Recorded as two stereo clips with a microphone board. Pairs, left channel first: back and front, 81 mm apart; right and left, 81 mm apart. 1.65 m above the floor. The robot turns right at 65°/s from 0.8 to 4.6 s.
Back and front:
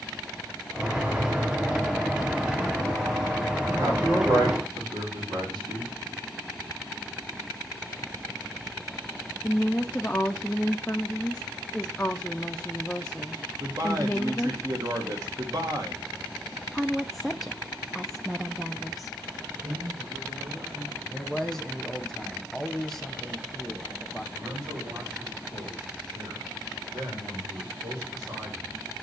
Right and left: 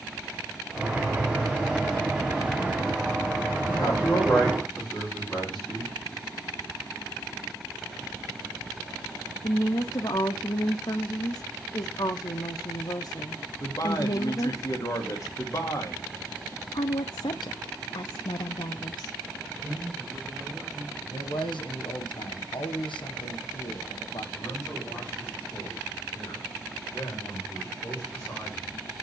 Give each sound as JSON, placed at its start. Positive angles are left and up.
{"t": 3.7, "sound": "a man speaking", "azimuth_deg": -60, "distance_m": 6.0}
{"t": 9.4, "sound": "a woman speaking", "azimuth_deg": -110, "distance_m": 0.6}
{"t": 13.6, "sound": "a man speaking", "azimuth_deg": -45, "distance_m": 2.0}
{"t": 16.7, "sound": "a woman speaking", "azimuth_deg": -90, "distance_m": 0.5}
{"t": 19.6, "sound": "a man speaking", "azimuth_deg": 25, "distance_m": 2.5}
{"t": 21.1, "sound": "a man speaking", "azimuth_deg": -95, "distance_m": 1.4}
{"t": 24.3, "sound": "a man speaking", "azimuth_deg": -35, "distance_m": 7.0}